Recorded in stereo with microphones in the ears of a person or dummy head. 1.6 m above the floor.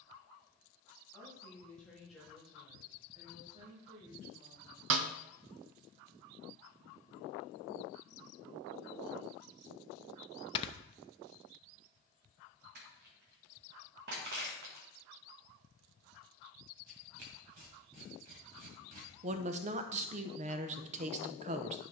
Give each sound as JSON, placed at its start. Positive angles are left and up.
{"t": 1.1, "sound": "a woman speaking", "side_deg": 20, "distance_m": 3.5}
{"t": 4.9, "sound": "a snare drum", "side_deg": -70, "distance_m": 0.7}
{"t": 10.6, "sound": "snoring", "side_deg": 30, "distance_m": 0.6}
{"t": 12.8, "sound": "crushing", "side_deg": -50, "distance_m": 1.8}
{"t": 16.9, "sound": "tearing paper", "side_deg": -40, "distance_m": 1.8}
{"t": 19.2, "sound": "a woman speaking", "side_deg": -40, "distance_m": 0.8}